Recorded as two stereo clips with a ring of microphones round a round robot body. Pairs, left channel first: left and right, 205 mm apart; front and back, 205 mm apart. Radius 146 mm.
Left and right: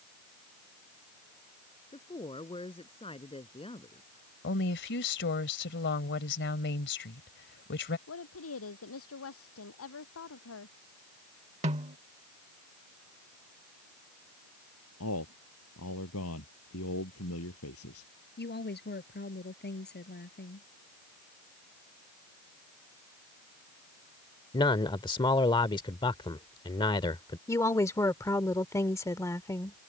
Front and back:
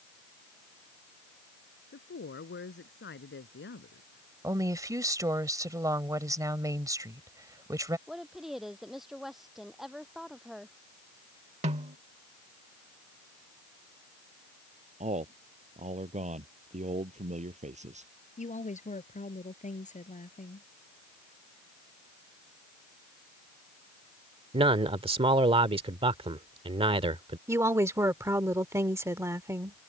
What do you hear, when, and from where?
1.9 s a woman speaking: 25° left
4.4 s a woman speaking: 110° left
8.1 s a woman speaking: 90° left
11.6 s a snare drum: 135° right
15.0 s a man speaking: 125° left
18.4 s a woman speaking: 55° left
24.5 s a man speaking: 140° left
27.5 s a woman speaking: 135° left